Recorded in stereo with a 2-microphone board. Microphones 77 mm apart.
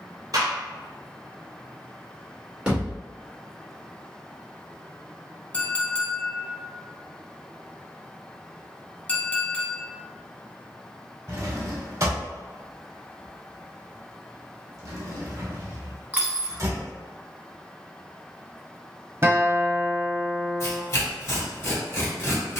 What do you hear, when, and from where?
0.3 s a gunshot: 55° right (ahead or behind), 1.3 m
2.7 s a thud: 15° right (ahead or behind), 1.6 m
5.5 s a clink: 20° left (ahead or behind), 0.8 m
11.3 s a drawer: 40° right (ahead or behind), 0.9 m
16.1 s a dropped coin: 20° right (ahead or behind), 2.0 m
19.2 s a guitar: 30° right (ahead or behind), 0.8 m
20.6 s tearing paper: 35° left (ahead or behind), 1.9 m